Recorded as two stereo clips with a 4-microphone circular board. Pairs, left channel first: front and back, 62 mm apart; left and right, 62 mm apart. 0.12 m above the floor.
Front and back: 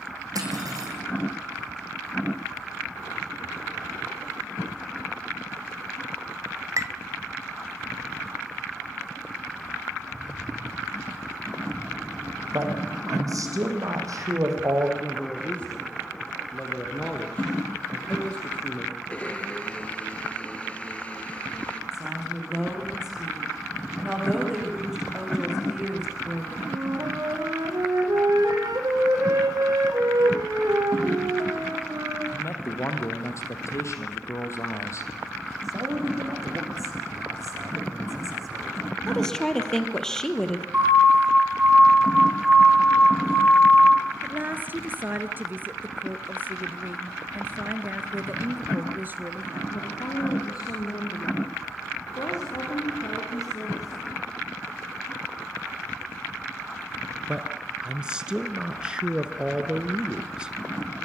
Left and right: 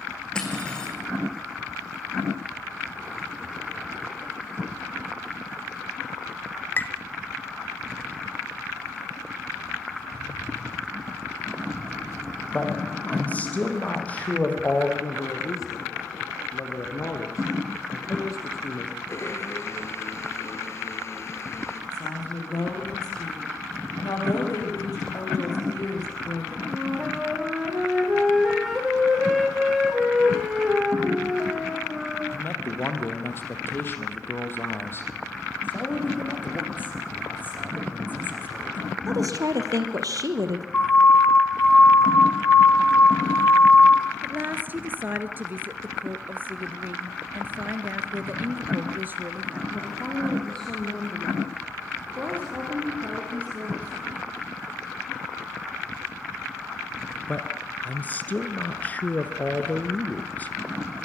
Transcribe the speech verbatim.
But I'm still not sure if all level is level of knowledge. I think it's between it. Sounds will go and see. And although they reach all those years I met the wonder and expectation of the girl's eyes. Let us try to think what she would have. He decided to visit the court of Sigurd Ring and find out whether Ingeborg was really happening. But I'm still not sure of all the rules.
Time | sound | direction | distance
0.3 | cutlery clinking | 165° left | 4.5 m
6.8 | tapping | 145° left | 0.9 m
10.1 | an explosion | 115° left | 10 m
12.5 | a man speaking | 155° left | 5.5 m
15.0 | a man speaking | 70° left | 3.5 m
19.1 | a blender | 65° left | 2 m
21.9 | a woman speaking | 100° left | 9 m
26.7 | a flute | 175° right | 6 m
32.3 | a man speaking | 40° left | 4 m
35.6 | a man speaking | 150° left | 6.5 m
39.1 | a woman speaking | 80° right | 3 m
40.7 | a siren | 135° left | 2 m
44.2 | a woman speaking | 135° right | 1.7 m
49.7 | a woman speaking | 10° left | 5 m
52.1 | a woman speaking | 30° right | 5.5 m
57.3 | a man speaking | 120° left | 1.3 m